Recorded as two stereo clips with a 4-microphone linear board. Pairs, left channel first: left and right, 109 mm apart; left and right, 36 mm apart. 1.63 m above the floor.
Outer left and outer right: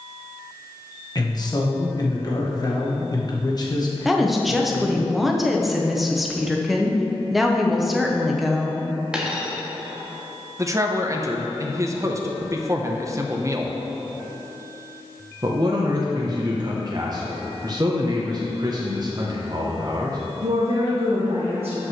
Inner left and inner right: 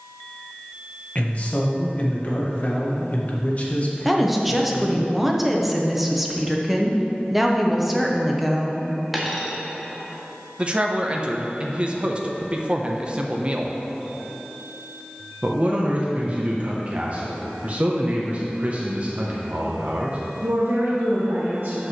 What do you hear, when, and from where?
1.1 s a man speaking: 40° left (ahead or behind), 1.5 m
4.0 s a woman speaking: centre (ahead or behind), 0.9 m
9.1 s a dropped coin: 10° right (ahead or behind), 1.3 m
10.6 s a man speaking: 30° right (ahead or behind), 0.8 m
15.4 s a man speaking: 40° right (ahead or behind), 0.8 m
20.4 s a woman speaking: 60° right (ahead or behind), 1.6 m